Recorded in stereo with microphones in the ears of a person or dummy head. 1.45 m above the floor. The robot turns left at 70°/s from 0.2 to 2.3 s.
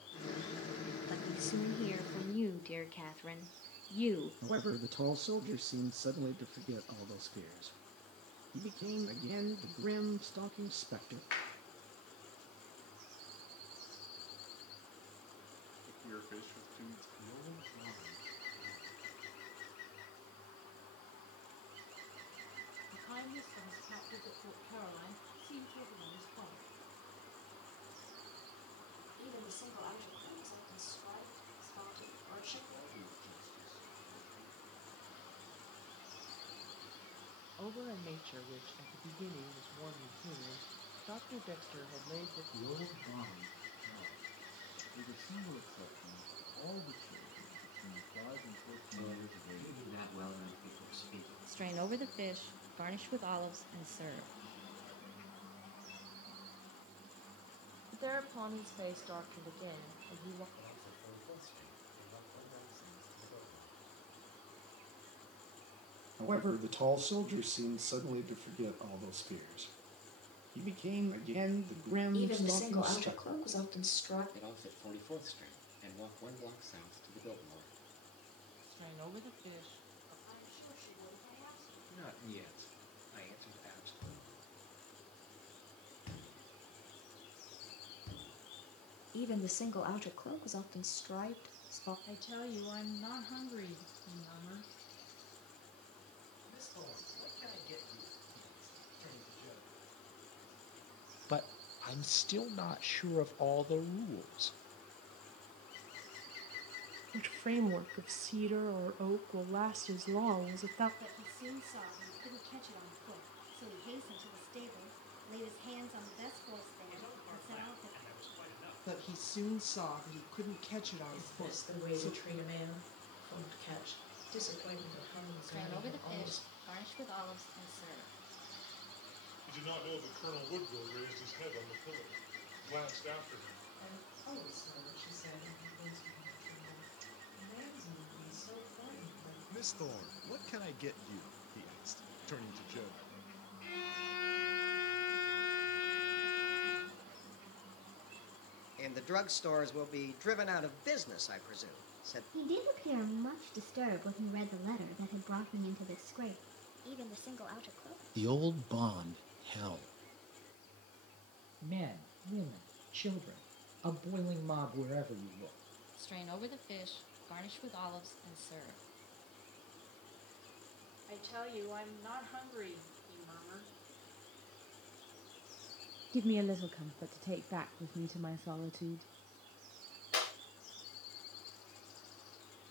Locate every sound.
1.1 s a woman speaking: 90° left, 1.4 m; by 4.3 s 10° left, 1.4 m
4.4 s a man speaking: 60° right (ahead or behind), 0.6 m
11.3 s a clap: 70° left (ahead or behind), 5 m
15.9 s a man speaking: 15° left (ahead or behind), 2.5 m
17.2 s a man speaking: 70° left (ahead or behind), 2 m
22.9 s a woman speaking: 80° left, 3 m
29.2 s a woman speaking: 80° left, 9 m
32.7 s a man speaking: 80° left, 9 m
37.6 s a woman speaking: centre (ahead or behind), 1.4 m
42.5 s a man speaking: 85° left, 2 m
44.9 s a man speaking: 70° left (ahead or behind), 1.7 m
49.0 s a man speaking: 70° left (ahead or behind), 9 m
51.5 s a woman speaking: 35° right (ahead or behind), 0.6 m
57.9 s a woman speaking: 25° right (ahead or behind), 1.3 m
60.6 s a man speaking: 70° left (ahead or behind), 5 m
66.2 s a man speaking: 30° right (ahead or behind), 1.4 m
72.1 s a woman speaking: 50° left (ahead or behind), 4.5 m
74.3 s a man speaking: 15° left (ahead or behind), 3.5 m
78.7 s a woman speaking: 25° right (ahead or behind), 1.5 m
80.2 s a woman speaking: 85° left, 5.5 m
81.9 s a man speaking: 15° left (ahead or behind), 3 m
84.0 s a thud: 45° left (ahead or behind), 3 m
89.1 s a woman speaking: 55° left (ahead or behind), 1.3 m
92.1 s a woman speaking: 20° left (ahead or behind), 2 m
96.5 s a man speaking: 60° left (ahead or behind), 8.5 m
101.3 s a man speaking: 45° left (ahead or behind), 0.8 m
107.1 s a woman speaking: 40° right (ahead or behind), 0.8 m
111.0 s a woman speaking: 40° right (ahead or behind), 2.5 m
116.9 s a man speaking: 60° left (ahead or behind), 5.5 m
118.9 s a woman speaking: 35° left (ahead or behind), 1.8 m
121.1 s a woman speaking: 65° left (ahead or behind), 5.5 m
125.4 s a woman speaking: 20° left (ahead or behind), 2.5 m
129.5 s a man speaking: 45° left (ahead or behind), 6 m
133.8 s a woman speaking: 70° left (ahead or behind), 5.5 m
139.5 s a man speaking: 70° left (ahead or behind), 0.8 m
143.6 s a violin: 50° left (ahead or behind), 3 m
148.8 s a man speaking: 65° left (ahead or behind), 1.1 m
152.3 s a woman speaking: 65° right (ahead or behind), 1.0 m
156.8 s a woman speaking: 5° right (ahead or behind), 1.4 m
158.2 s a man speaking: 25° right (ahead or behind), 0.5 m
161.6 s a man speaking: 40° right (ahead or behind), 1.0 m
166.0 s a woman speaking: 30° left (ahead or behind), 1.5 m
171.1 s a woman speaking: 10° right (ahead or behind), 4 m
176.1 s a woman speaking: 15° right (ahead or behind), 0.5 m
180.1 s breaking glass: 70° left (ahead or behind), 5 m